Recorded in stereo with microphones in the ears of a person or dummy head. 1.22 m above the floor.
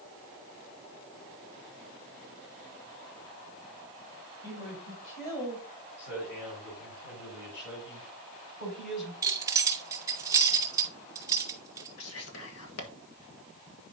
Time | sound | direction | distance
4.4 | a man speaking | 70° left (ahead or behind) | 5 m
9.2 | keys jangling | 20° right (ahead or behind) | 0.7 m
12.0 | whispering | 80° left | 1.8 m